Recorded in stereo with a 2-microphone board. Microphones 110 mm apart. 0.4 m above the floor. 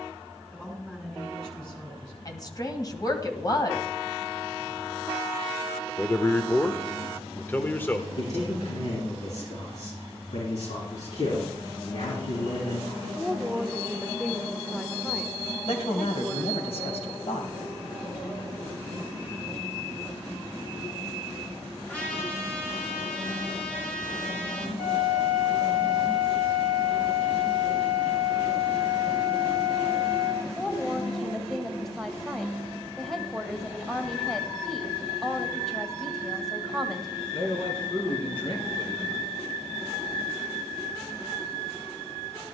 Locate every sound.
0.5 s a man speaking: 5° left (ahead or behind), 4.5 m
2.2 s a woman speaking: 35° left (ahead or behind), 1.9 m
5.9 s a man speaking: 20° left (ahead or behind), 0.8 m
8.2 s a man speaking: 80° left, 5 m
13.0 s a woman speaking: 5° left (ahead or behind), 0.8 m
15.7 s a man speaking: 65° left (ahead or behind), 2 m
21.9 s a trumpet: 15° left (ahead or behind), 3.5 m
24.8 s a flute: centre (ahead or behind), 2 m
30.4 s a woman speaking: centre (ahead or behind), 1.6 m
37.3 s a man speaking: 55° left (ahead or behind), 3.5 m